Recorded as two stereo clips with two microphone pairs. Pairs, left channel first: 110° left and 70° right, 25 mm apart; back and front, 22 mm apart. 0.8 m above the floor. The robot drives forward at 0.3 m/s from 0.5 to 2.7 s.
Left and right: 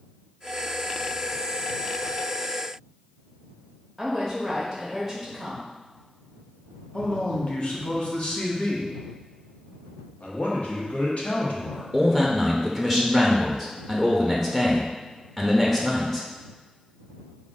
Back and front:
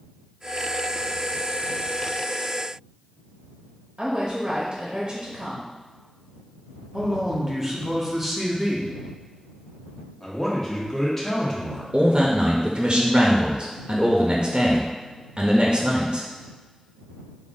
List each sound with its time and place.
4.0 s a woman speaking: 20° left, 0.7 m
6.9 s a man speaking: 70° left, 0.7 m
10.2 s a man speaking: 105° left, 0.9 m
11.9 s a man speaking: 30° left, 0.6 m